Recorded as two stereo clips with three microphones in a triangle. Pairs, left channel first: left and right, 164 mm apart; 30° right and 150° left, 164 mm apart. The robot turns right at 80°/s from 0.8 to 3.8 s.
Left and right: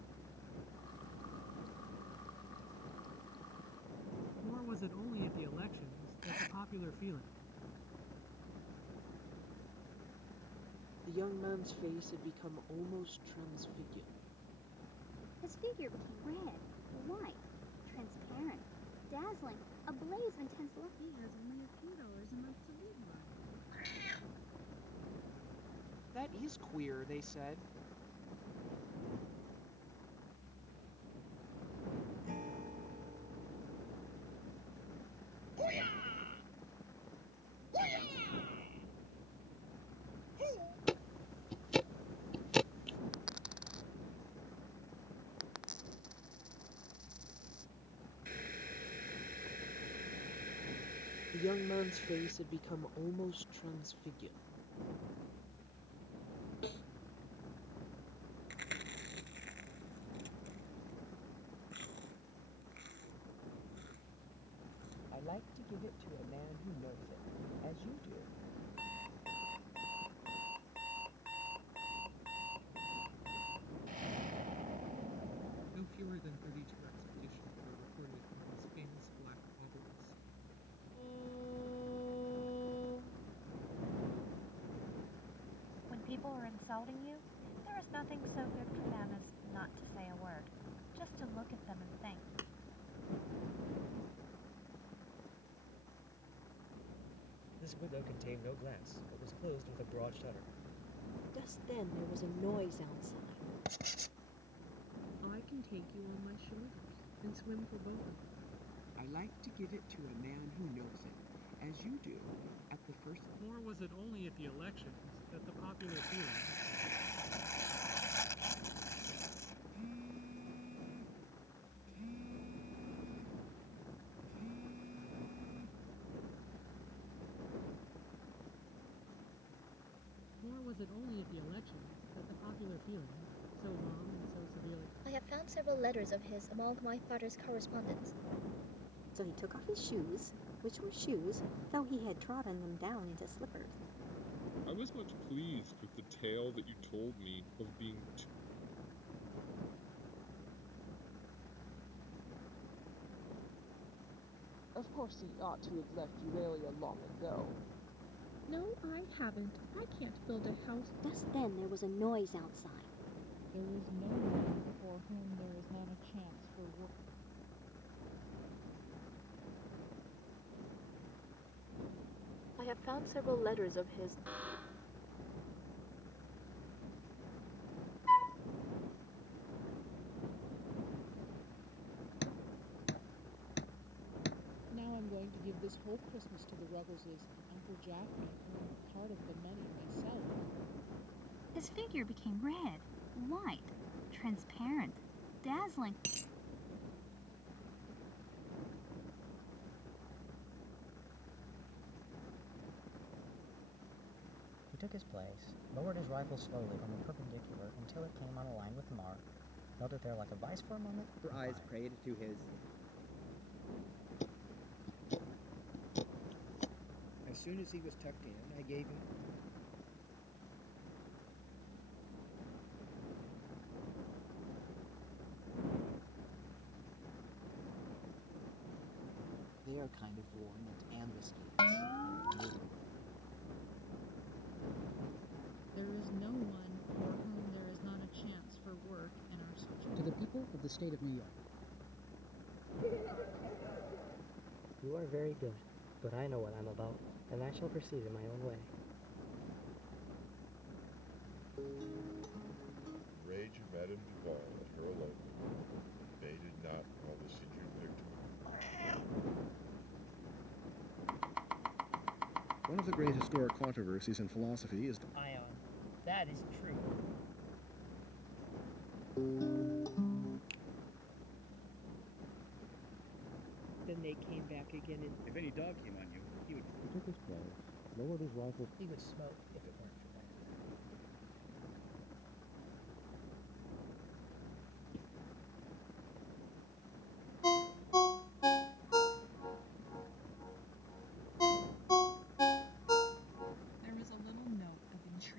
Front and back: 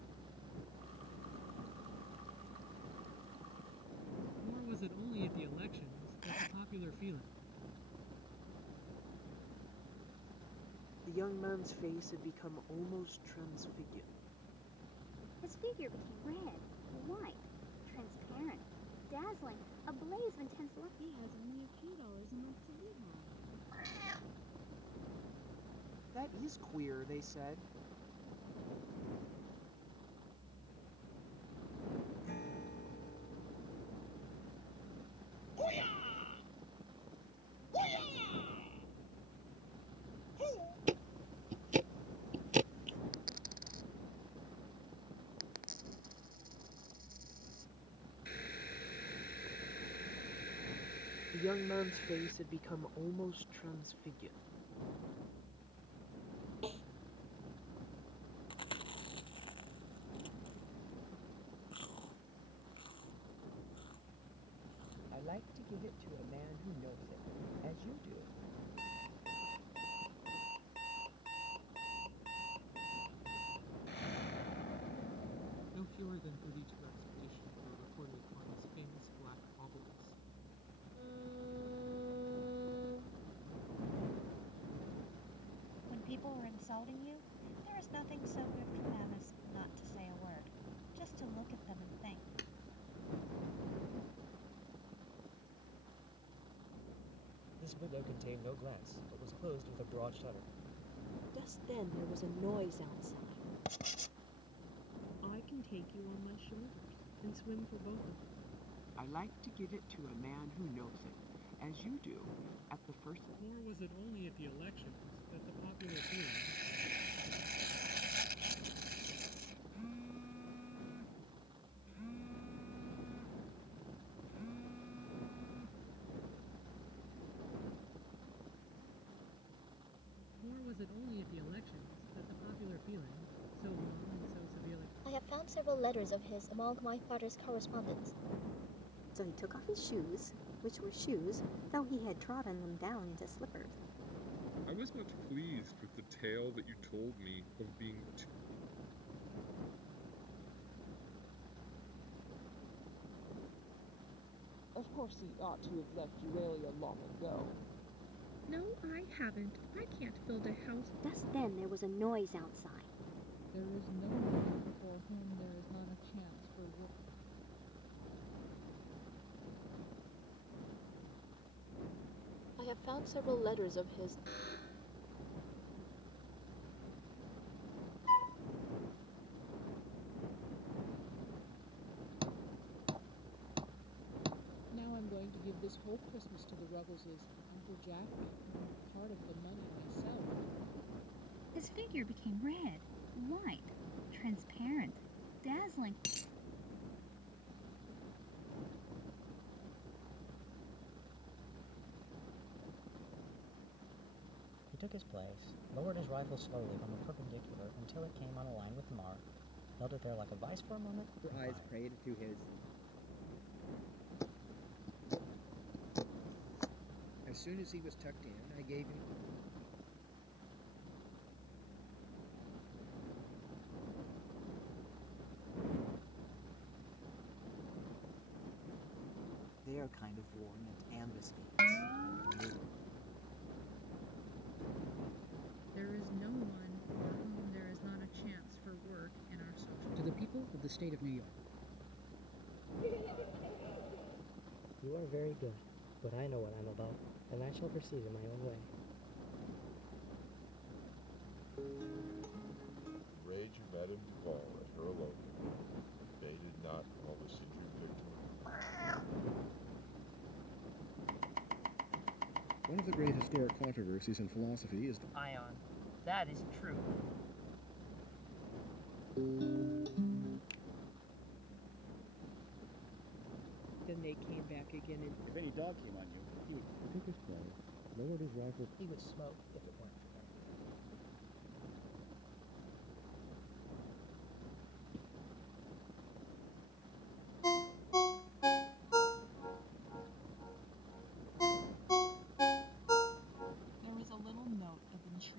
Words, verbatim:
Nor was it only at the elections that the popular feeling. The young man's face had become almost transfigured. His figure became red, white, transparent, dazzling, a blaze of intense light. He has only a few dollars a month to live on. That is queer, they said. The young man's face had become almost transfigured. I like to give it to a man who knows it, as you do. No fewer than thirty-two expeditions were reported on this famous black obelisk. When people are insulting you, there is nothing so good for them as not to say a word, just to look at them and think. This window contained no glass, but was closed with a broad shutter. Just then there was a noise outside. I can take you on my shoulders and swim for both of us. I like to give it to a man who knows it, as you do, at the first... Nor was it only at the elections that the popular feeling... Nor was it only at the elections that the popular feeling, so long and so severely... I have found several letters of his among my father's correspondence. So he took off his shoes, which were shoes, though he had trodden them down into slippers. I was much pleased with the tale that you told me of being too... Of course he ought to have left Euralia long ago. No, I haven't. I can't build a house. Just then there was a noise outside. There is no one for whom there is not a chance for work. I have found several letters of his. Now I'm going to give this whole Christmas to the Ruggleses. Uncle Jack may earn part of the money myself. His figure became red, white, transparent, dazzling. He took his place, lowered his rifle slowly from a perpendicular until it came on a line with the mark, held it there like a vice for a moment. Her eyes prayed to his. As soon as he was tucked in, I gave him... They are kind of worn at ambuscades. There is no one for whom there is not a chance for work in our social... To the people of the state of New York. You are very good, but I know what I'm about, and I shall proceed in my own way. The rage of Madame Duval at her elopement abated not while this injured victim... One of the great historic controversies in philosophy is... Ion. That is true. Then they came back again and... If any dog came on you, he would... He took his place, lowered his rifle... He would smoke if it weren't for that. There was a little note of intrigue.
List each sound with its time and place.
4.4 s a man speaking: 165° left
6.2 s a zipper: 65° right
11.1 s a woman speaking: 90° right
15.4 s a woman speaking: 30° left
21.0 s a woman speaking: 100° left
23.7 s a cat meowing: 85° left
26.1 s a woman speaking: 170° left
32.2 s a guitar: 50° right
35.6 s a shout: 75° right
40.9 s ticking: 175° left
43.1 s a dropped coin: 175° right
48.2 s boiling: 55° right
51.3 s a woman speaking: 45° left
56.6 s a snare drum: 95° left
58.5 s chewing: 90° right
65.1 s a woman speaking: 130° left
68.8 s an alarm clock: 165° right
73.9 s an explosion: 45° right
75.7 s a woman speaking: 90° right
81.0 s a violin: 135° left
85.9 s a woman speaking: 10° left
92.4 s tapping: 15° right
97.6 s a man speaking: 105° left
101.3 s a woman speaking: 115° left
103.7 s writing: 70° right
105.2 s a woman speaking: 70° right
109.0 s a woman speaking: 115° right
113.4 s a man speaking: straight ahead
115.8 s tearing paper: 165° left
119.7 s a phone buzzing: 130° right
130.4 s a man speaking: 155° left
135.1 s a woman speaking: 80° right
139.2 s a woman speaking: 70° right
144.7 s a man speaking: 140° left
154.8 s a woman speaking: 25° left
158.5 s a woman speaking: 155° left
161.0 s a woman speaking: 85° left
163.5 s a woman speaking: 45° right
172.6 s a woman speaking: 15° left
174.3 s a buzzer: 10° right
178.1 s a flute: 10° left
182.2 s hammering: 90° left
184.7 s a woman speaking: 50° right
191.6 s a woman speaking: straight behind
196.1 s a dropped coin: 50° right
204.7 s a man speaking: 155° right
211.2 s a man speaking: straight ahead
214.2 s ticking: 40° left
217.3 s a man speaking: 135° left
229.7 s a man speaking: 85° right
231.6 s a bell: 150° left
235.8 s a woman speaking: 150° left
240.0 s a man speaking: 160° left
242.8 s laughter: 20° left
244.8 s a man speaking: 10° right
251.6 s a guitar: 140° right
253.1 s a man speaking: 80° right
258.4 s a cat meowing: 40° left
261.1 s chopping: 170° right
262.7 s a man speaking: 5° left
265.1 s a man speaking: 55° left
269.2 s a guitar: 160° left
270.5 s a finger snap: 70° right
273.9 s a woman speaking: 50° right
275.3 s a man speaking: 85° left
276.8 s a man speaking: 145° left
278.8 s a man speaking: 75° right
284.9 s a whoosh: 105° left
287.4 s a ringtone: 30° left
293.8 s a woman speaking: 95° left